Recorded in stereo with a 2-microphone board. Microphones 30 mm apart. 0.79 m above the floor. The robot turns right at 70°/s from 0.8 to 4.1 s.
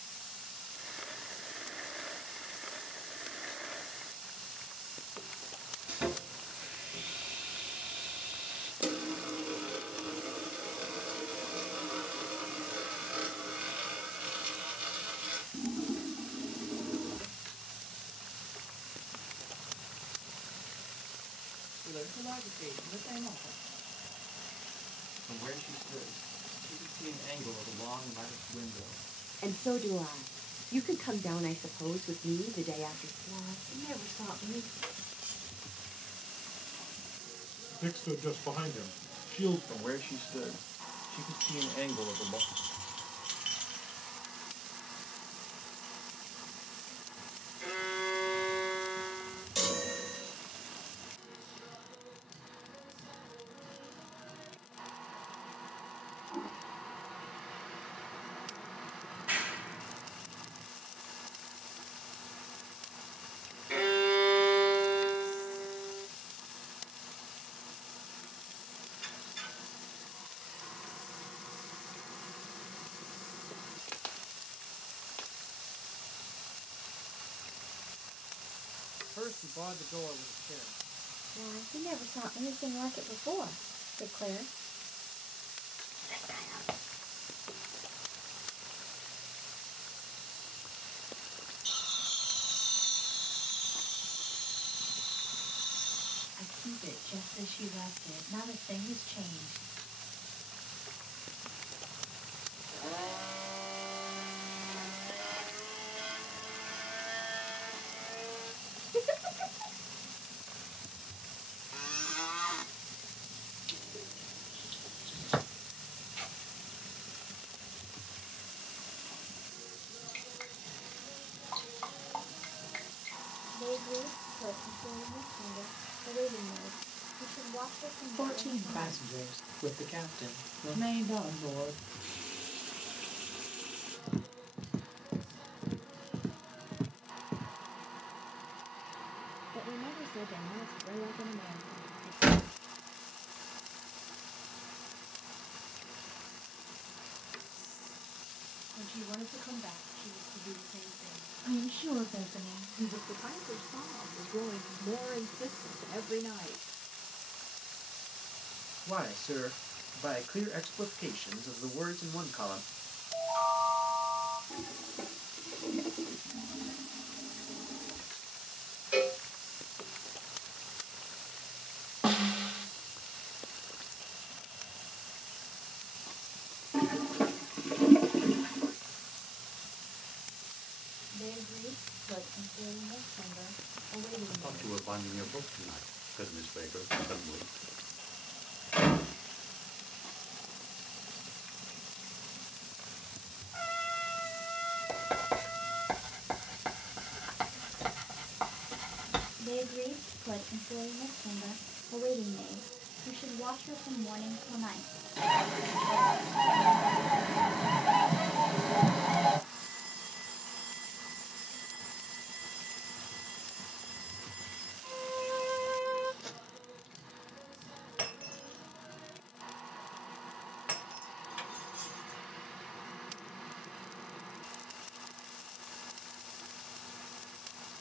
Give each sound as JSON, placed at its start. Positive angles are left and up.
{"t": 5.9, "sound": "sawing", "side_deg": -45, "distance_m": 1.4}
{"t": 8.8, "sound": "a dropped coin", "side_deg": -65, "distance_m": 1.3}
{"t": 15.5, "sound": "a splash", "side_deg": -45, "distance_m": 1.1}
{"t": 21.9, "sound": "a woman speaking", "side_deg": -40, "distance_m": 1.3}
{"t": 25.3, "sound": "a man speaking", "side_deg": 50, "distance_m": 1.0}
{"t": 29.4, "sound": "a woman speaking", "side_deg": 50, "distance_m": 0.5}
{"t": 33.3, "sound": "a woman speaking", "side_deg": 35, "distance_m": 0.8}
{"t": 34.7, "sound": "cutlery clinking", "side_deg": -65, "distance_m": 0.9}
{"t": 37.8, "sound": "a man speaking", "side_deg": 35, "distance_m": 0.6}
{"t": 39.7, "sound": "a man speaking", "side_deg": 50, "distance_m": 0.6}
{"t": 41.4, "sound": "keys jangling", "side_deg": -40, "distance_m": 0.7}
{"t": 47.6, "sound": "a violin", "side_deg": 10, "distance_m": 0.9}
{"t": 49.5, "sound": "a chime", "side_deg": -5, "distance_m": 0.6}
{"t": 56.3, "sound": "a toilet flushing", "side_deg": 20, "distance_m": 0.5}
{"t": 59.1, "sound": "a clap", "side_deg": -65, "distance_m": 0.9}
{"t": 63.7, "sound": "a violin", "side_deg": -65, "distance_m": 1.4}
{"t": 68.9, "sound": "a squeak", "side_deg": -10, "distance_m": 1.0}
{"t": 73.9, "sound": "a crack", "side_deg": 70, "distance_m": 0.5}
{"t": 79.2, "sound": "a man speaking", "side_deg": 5, "distance_m": 0.5}
{"t": 81.3, "sound": "a woman speaking", "side_deg": -75, "distance_m": 1.2}
{"t": 86.0, "sound": "whispering", "side_deg": -30, "distance_m": 0.6}
{"t": 91.6, "sound": "laughter", "side_deg": 5, "distance_m": 1.4}
{"t": 96.4, "sound": "a woman speaking", "side_deg": -65, "distance_m": 1.7}
{"t": 102.7, "sound": "a blender", "side_deg": -55, "distance_m": 1.8}
{"t": 108.9, "sound": "a giggle", "side_deg": -10, "distance_m": 0.6}
{"t": 111.7, "sound": "a squeak", "side_deg": 40, "distance_m": 0.5}
{"t": 113.7, "sound": "crushing", "side_deg": -30, "distance_m": 1.1}
{"t": 116.2, "sound": "tearing paper", "side_deg": -50, "distance_m": 1.6}
{"t": 120.1, "sound": "dripping", "side_deg": 45, "distance_m": 0.8}
{"t": 123.5, "sound": "a woman speaking", "side_deg": -35, "distance_m": 1.1}
{"t": 128.2, "sound": "a woman speaking", "side_deg": -10, "distance_m": 0.9}
{"t": 131.8, "sound": "a running tap", "side_deg": -55, "distance_m": 1.1}
{"t": 134.1, "sound": "tapping", "side_deg": -35, "distance_m": 0.6}
{"t": 139.5, "sound": "a woman speaking", "side_deg": -50, "distance_m": 0.5}
{"t": 142.2, "sound": "a door slam", "side_deg": -60, "distance_m": 1.1}
{"t": 148.8, "sound": "a woman speaking", "side_deg": 0, "distance_m": 0.9}
{"t": 151.4, "sound": "a woman speaking", "side_deg": -50, "distance_m": 0.9}
{"t": 153.1, "sound": "a woman speaking", "side_deg": -20, "distance_m": 0.7}
{"t": 158.9, "sound": "a man speaking", "side_deg": 5, "distance_m": 0.6}
{"t": 163.1, "sound": "a chime", "side_deg": -40, "distance_m": 1.2}
{"t": 164.5, "sound": "a toilet flushing", "side_deg": 10, "distance_m": 0.8}
{"t": 166.2, "sound": "a splash", "side_deg": -65, "distance_m": 1.5}
{"t": 168.9, "sound": "a cowbell", "side_deg": -55, "distance_m": 1.2}
{"t": 172.0, "sound": "a snare drum", "side_deg": -30, "distance_m": 0.9}
{"t": 176.7, "sound": "a toilet flushing", "side_deg": 0, "distance_m": 0.6}
{"t": 181.1, "sound": "a woman speaking", "side_deg": -50, "distance_m": 1.7}
{"t": 184.3, "sound": "a man speaking", "side_deg": 15, "distance_m": 0.8}
{"t": 186.9, "sound": "a door slam", "side_deg": 55, "distance_m": 0.6}
{"t": 193.5, "sound": "a trumpet", "side_deg": 40, "distance_m": 0.6}
{"t": 194.9, "sound": "writing", "side_deg": -25, "distance_m": 1.2}
{"t": 199.4, "sound": "a woman speaking", "side_deg": 5, "distance_m": 0.8}
{"t": 205.2, "sound": "a bird", "side_deg": -10, "distance_m": 0.9}
{"t": 209.5, "sound": "a bell", "side_deg": -75, "distance_m": 1.3}
{"t": 214.8, "sound": "a violin", "side_deg": -65, "distance_m": 1.4}
{"t": 216.2, "sound": "tape being pulled", "side_deg": -15, "distance_m": 0.5}
{"t": 218.0, "sound": "breaking glass", "side_deg": -70, "distance_m": 1.5}
{"t": 221.3, "sound": "cutlery clinking", "side_deg": -80, "distance_m": 1.6}